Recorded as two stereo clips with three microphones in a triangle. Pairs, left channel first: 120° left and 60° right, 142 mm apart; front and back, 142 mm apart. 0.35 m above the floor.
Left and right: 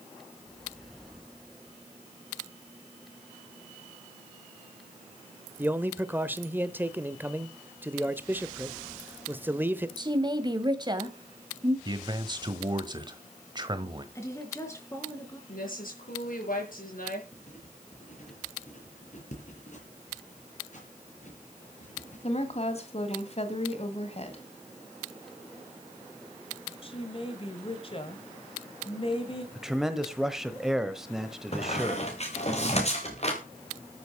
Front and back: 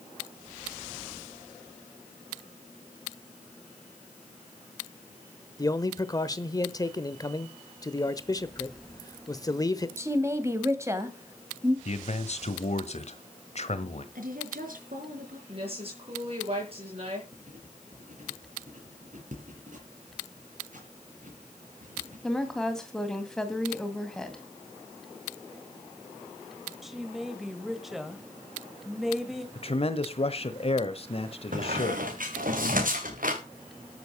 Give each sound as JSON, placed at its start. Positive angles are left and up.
{"t": 5.6, "sound": "a man speaking", "azimuth_deg": -5, "distance_m": 0.9}
{"t": 10.0, "sound": "a woman speaking", "azimuth_deg": -115, "distance_m": 2.5}
{"t": 11.8, "sound": "a man speaking", "azimuth_deg": -10, "distance_m": 1.5}
{"t": 14.2, "sound": "a woman speaking", "azimuth_deg": -170, "distance_m": 4.5}
{"t": 15.5, "sound": "a woman speaking", "azimuth_deg": 135, "distance_m": 8.0}
{"t": 17.3, "sound": "writing", "azimuth_deg": 150, "distance_m": 4.5}
{"t": 22.2, "sound": "a woman speaking", "azimuth_deg": 85, "distance_m": 2.0}
{"t": 26.8, "sound": "a woman speaking", "azimuth_deg": 90, "distance_m": 1.8}
{"t": 29.6, "sound": "a man speaking", "azimuth_deg": 25, "distance_m": 1.3}
{"t": 31.5, "sound": "a squeak", "azimuth_deg": 160, "distance_m": 4.0}